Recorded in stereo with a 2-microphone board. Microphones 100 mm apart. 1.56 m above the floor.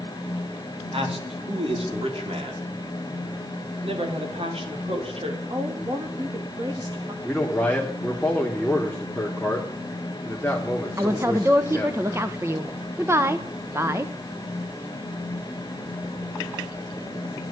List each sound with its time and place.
0.9 s a man speaking: 85° right, 5 m
3.8 s a woman speaking: 85° right, 3.5 m
5.5 s a woman speaking: 50° right (ahead or behind), 3.5 m
7.2 s a man speaking: 10° left (ahead or behind), 3.5 m
11.0 s a woman speaking: 25° right (ahead or behind), 1.0 m